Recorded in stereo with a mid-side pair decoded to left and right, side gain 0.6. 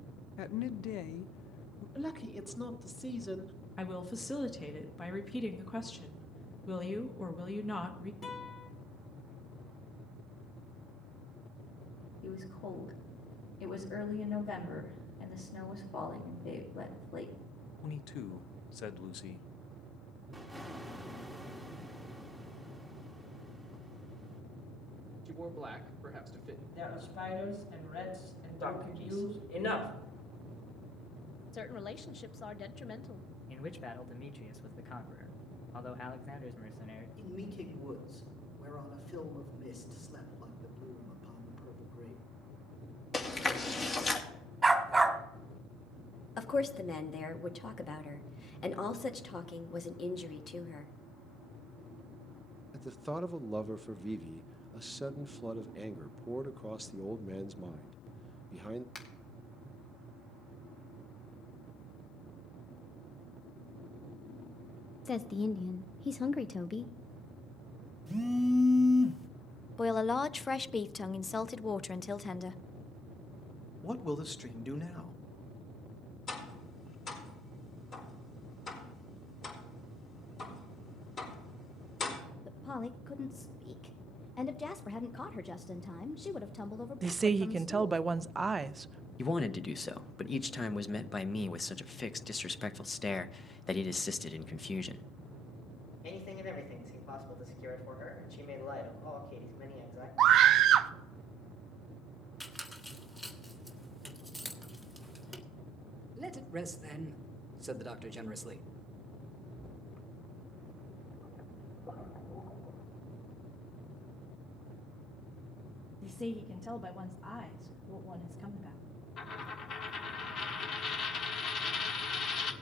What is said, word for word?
At midday. Lucky it's not the season. I will facilitate it by repeating the question. Will you or will you not re- It was cold. It was early in November, and the snow was falling in big wet flakes. Twenty-two, said Lucy. She wore black, perhaps to fit. There are spiders and rats and donkeys. Enough! Certain relationships are detrimental. In which battle Demetrius was the conqueror, although Alexander's mercenary. In Meeting Woods, whereon a film of mist slept like the bloom upon the purple grape. Of course the men there would talk about her, and all such talking was an injury to her. At the thought of a lover for Vivi, a sudden flood of anger poured across the old man's mind. Behind... Says the Indian. He's hungry, Toby. Boil a large fresh beef tongue in salted water until tender. What will the stream do now? But Polly couldn't speak. And if Jasper hadn't caught her just in time, she would have tumbled over. They say he can tell by one's eyes. He wanted to do so, but each time was met by me with such a fixed, disrespectful stare that he desisted in confusion. Anything and everything seemed possible to secure it for her, and she made light of all Katie's many anxieties. Let it rest then, said the doctor generously. They say he can tell by one's eyes what one has come about.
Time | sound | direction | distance
0.4 | a woman speaking | 70° left | 0.6 m
1.9 | a woman speaking | 10° left | 1.6 m
3.8 | a woman speaking | 20° left | 1.5 m
8.2 | a guitar | 35° left | 3 m
12.2 | a woman speaking | 60° left | 2.5 m
17.8 | a man speaking | 65° left | 0.8 m
20.3 | an explosion | 5° left | 1.7 m
25.2 | a man speaking | 10° right | 1.3 m
26.7 | a woman speaking | 70° left | 6.5 m
28.6 | a man speaking | 65° left | 6 m
31.5 | a woman speaking | 40° left | 1.2 m
33.5 | a man speaking | 35° left | 1.1 m
37.2 | a man speaking | 35° left | 4.5 m
43.1 | chewing | 35° left | 2.5 m
44.6 | a dog barking | 10° right | 1.8 m
46.4 | a woman speaking | 40° left | 1.5 m
52.7 | a man speaking | 5° right | 0.6 m
59.0 | a finger snap | 45° left | 2.5 m
65.0 | a woman speaking | 25° left | 0.5 m
68.1 | a phone buzzing | straight ahead | 1.2 m
69.8 | a woman speaking | 25° left | 0.6 m
73.8 | a man speaking | 20° left | 1.2 m
76.3 | tapping | 45° left | 5 m
82.5 | a woman speaking | 20° left | 0.6 m
87.0 | a woman speaking | 20° right | 0.6 m
89.2 | a man speaking | 25° left | 0.9 m
96.0 | a man speaking | 65° left | 5.5 m
100.2 | a scream | 55° right | 0.7 m
102.4 | a squeak | 10° left | 1.4 m
106.2 | a man speaking | 15° right | 1.3 m
109.5 | a splash | 30° left | 2 m
116.0 | a woman speaking | 25° left | 1.5 m
119.2 | a dropped coin | 50° left | 1.6 m